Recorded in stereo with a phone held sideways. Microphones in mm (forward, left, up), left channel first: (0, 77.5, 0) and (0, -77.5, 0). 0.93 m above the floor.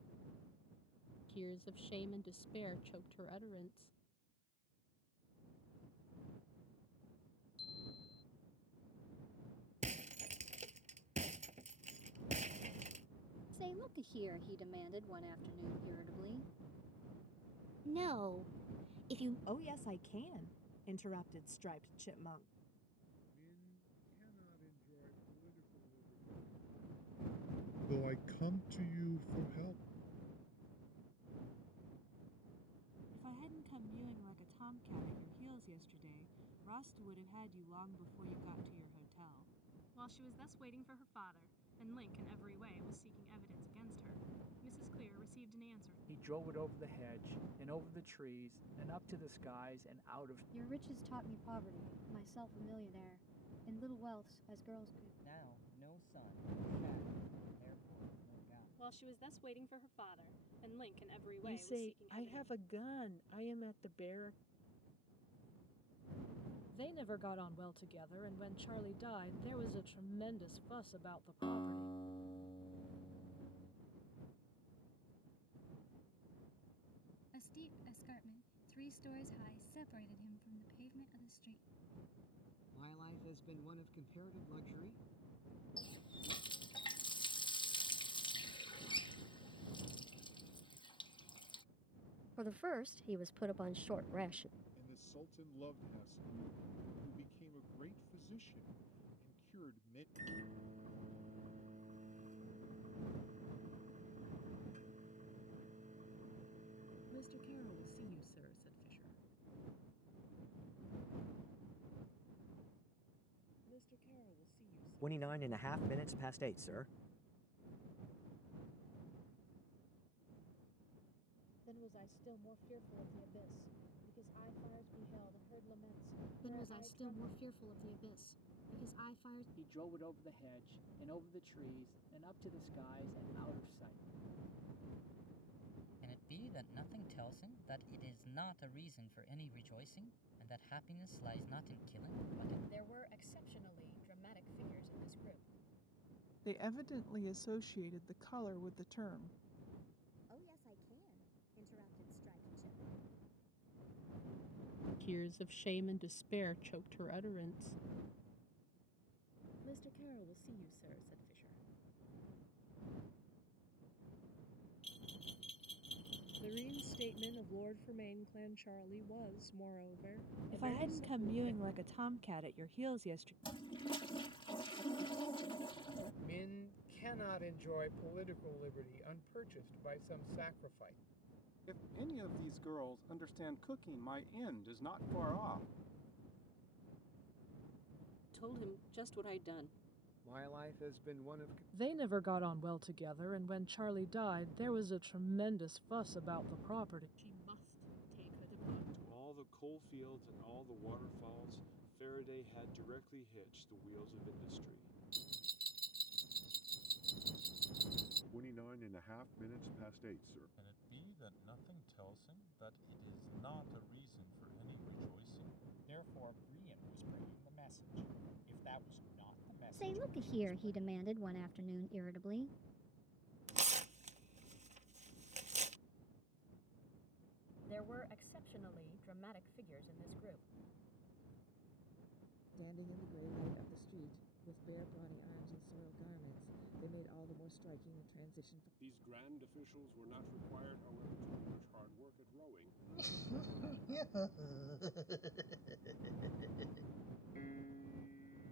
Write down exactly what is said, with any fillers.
Tears of shame and despair choked her utterance. Say, look-a here, he demanded one afternoon irritably. No. If you... Oh, yes, I can, interrupted Striped Chipmunk. Men cannot enjoy political liberty, though I come to you for help. If I hadn't come mewing like a tomcat at your heels yesterday, Rasta would have had you long before you got to your hotel. While she was thus waiting for her father, and Link in every way was seeking evidence against her, Missus Clear received an answer. He drove it over the hedge, and over the trees, and up to the skies, and out of... Your riches taught me poverty, myself a millionaire, and little wealth as girls could. Now, no son, shadow, therefore, no God. While she was thus waiting for her father, and Link in every way you was say, seeking evidence. I have a gun. I am at the barrack. They never got on well together, and when Charlie died, there was a tremendous fuss about the property. A steep escarpment, three stories high, separated him from the pavement of the street. My life has been one of comparative luxury. For the first, he was put upon short ration. And the Sultan loved Hassan, who became a great physician and cured many. Mister Carroll will see you, sir, said Fisher. Mister Carroll will see you, sir. Twenty-nine and a half minutes past eight, sir. Then was I still more fearful of the abyss, because eye fires beheld and heard laments. Then was I still more fearful of the abyss, because eye fires... He drove it over the hedge, and over the trees, and up to the skies, and out of sight. Can it be that nothing tells him that it is not a reason for any rejoicing, and that happiness lies not in killing, but in... There were exceptionally dramatic figures in this group. They evidently associated the color with the term. Oh, yes, I can, interrupted Striped Chipmunk. Tears of shame and despair choked her utterance. Mister Carroll will see you, sir, said Fisher. The reinstatement of Lord Fermain Clancharlie was, moreover... If I hadn't come mewing like a tomcat at your heels yesterday... Men cannot enjoy political liberty unpurchased by some sacrifice. If any of these girls understand cooking, my end is not far off. Told him just what I'd done. My life has been one of... They never got on well together, and when Charlie died, there was a tremendous fuss about the property. She must take her deposit. To all the coal fields and all the waterfalls, Faraday had directly hitched the wheels of industry. Twenty-nine and a half minutes past eight, sir. Can it be that nothing tells him that it is not a reason for any rejoicing? Therefore, Brian was bringing the message. If that was not the message... Say, look-a here, he demanded one afternoon irritably. There were exceptionally dramatic figures in this group. Standing in the gray light of the street, with bare brawny arms and soiled garments, they made all the more striking the transition from... These grand officials were not required, however, to do much hard work at rowing.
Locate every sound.
1.3 s a woman speaking: 35° left (ahead or behind)
7.6 s a chime: 40° right (ahead or behind)
9.8 s breaking glass: 50° right (ahead or behind)
13.5 s a woman speaking: 30° right (ahead or behind)
17.9 s a woman speaking: 40° right (ahead or behind)
19.5 s a woman speaking: 50° left (ahead or behind)
23.3 s a man speaking: 85° left
27.9 s a man speaking: 65° left (ahead or behind)
33.1 s a woman speaking: 40° right (ahead or behind)
40.0 s a woman speaking: centre (ahead or behind)
46.1 s a man speaking: 20° right (ahead or behind)
50.5 s a woman speaking: centre (ahead or behind)
55.2 s a man speaking: 60° left (ahead or behind)
58.8 s a woman speaking: 50° left (ahead or behind)
61.4 s a woman speaking: 40° left (ahead or behind)
66.7 s a woman speaking: 35° left (ahead or behind)
71.4 s a guitar: 30° left (ahead or behind)
77.3 s a woman speaking: 80° left
82.7 s a man speaking: 40° left (ahead or behind)
85.8 s a running tap: 35° left (ahead or behind)
92.4 s a woman speaking: 10° right (ahead or behind)
94.8 s a man speaking: 45° left (ahead or behind)
100.2 s a microwave: 55° right (ahead or behind)
107.1 s a woman speaking: 80° left
113.7 s a woman speaking: 65° left (ahead or behind)
115.0 s a man speaking: 15° left (ahead or behind)
121.7 s a woman speaking: 55° left (ahead or behind)
126.4 s a woman speaking: 35° left (ahead or behind)
129.6 s a man speaking: 35° left (ahead or behind)
136.0 s a man speaking: 65° left (ahead or behind)
142.7 s a woman speaking: 65° left (ahead or behind)
146.4 s a woman speaking: 25° left (ahead or behind)
150.3 s a woman speaking: 20° right (ahead or behind)
155.0 s a woman speaking: 50° left (ahead or behind)
159.6 s a woman speaking: 55° left (ahead or behind)
164.8 s a bell: 40° left (ahead or behind)
166.4 s a woman speaking: 80° left
170.5 s a woman speaking: 45° right (ahead or behind)
173.4 s a toilet flushing: 30° left (ahead or behind)
176.2 s a man speaking: 65° left (ahead or behind)
181.7 s a man speaking: 30° left (ahead or behind)
188.3 s a woman speaking: 40° left (ahead or behind)
190.2 s a man speaking: 15° right (ahead or behind)
191.7 s a woman speaking: 30° right (ahead or behind)
197.2 s a woman speaking: 50° right (ahead or behind)
198.9 s a man speaking: 40° left (ahead or behind)
205.1 s a bell: 75° right (ahead or behind)
208.3 s a man speaking: 10° left (ahead or behind)
210.6 s a man speaking: 30° left (ahead or behind)
215.9 s a man speaking: 55° left (ahead or behind)
219.7 s a woman speaking: 5° right (ahead or behind)
223.5 s tearing paper: 50° right (ahead or behind)
227.7 s a woman speaking: 10° left (ahead or behind)
232.6 s a woman speaking: 25° left (ahead or behind)
238.8 s a man speaking: 45° right (ahead or behind)
242.8 s laughter: 20° left (ahead or behind)
247.3 s a piano: 60° left (ahead or behind)